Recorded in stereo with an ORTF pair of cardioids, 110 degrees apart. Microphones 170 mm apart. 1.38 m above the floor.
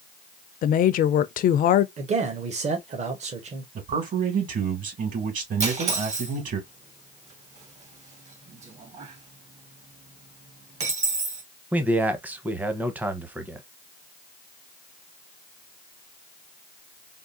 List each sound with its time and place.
0.6 s a woman speaking: 55° left, 0.5 m
2.0 s a man speaking: 45° right, 1.1 m
3.8 s a man speaking: 55° right, 2.5 m
5.6 s cutlery clinking: 45° right, 1.6 m
11.7 s a man speaking: 10° right, 0.8 m